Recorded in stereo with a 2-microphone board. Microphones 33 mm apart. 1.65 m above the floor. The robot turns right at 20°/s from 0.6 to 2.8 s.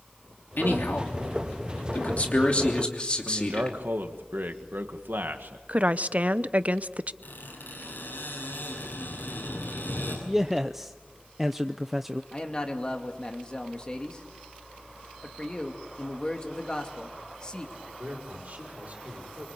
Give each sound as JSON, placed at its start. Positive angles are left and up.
{"t": 0.6, "sound": "a man speaking", "azimuth_deg": 105, "distance_m": 3.0}
{"t": 3.2, "sound": "a man speaking", "side_deg": -75, "distance_m": 1.8}
{"t": 5.7, "sound": "a woman speaking", "side_deg": -45, "distance_m": 0.6}
{"t": 7.2, "sound": "a squeak", "side_deg": 85, "distance_m": 9.5}
{"t": 10.2, "sound": "a man speaking", "side_deg": -5, "distance_m": 0.6}
{"t": 12.3, "sound": "a man speaking", "side_deg": 30, "distance_m": 2.5}
{"t": 18.0, "sound": "a man speaking", "side_deg": -50, "distance_m": 6.0}